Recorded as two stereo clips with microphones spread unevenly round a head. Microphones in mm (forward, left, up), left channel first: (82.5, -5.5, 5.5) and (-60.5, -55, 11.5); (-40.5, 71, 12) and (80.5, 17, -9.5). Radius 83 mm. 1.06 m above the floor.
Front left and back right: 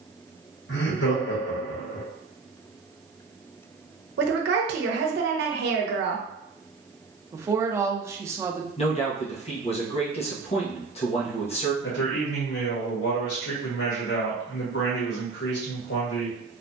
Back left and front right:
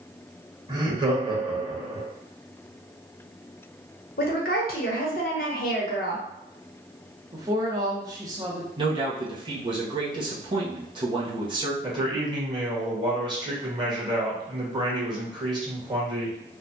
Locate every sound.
0.7 s laughter: 35° left, 1.5 m
4.2 s a woman speaking: 170° right, 0.8 m
7.3 s a woman speaking: 90° right, 0.6 m
8.8 s a man speaking: straight ahead, 0.8 m
11.8 s a man speaking: 30° left, 1.5 m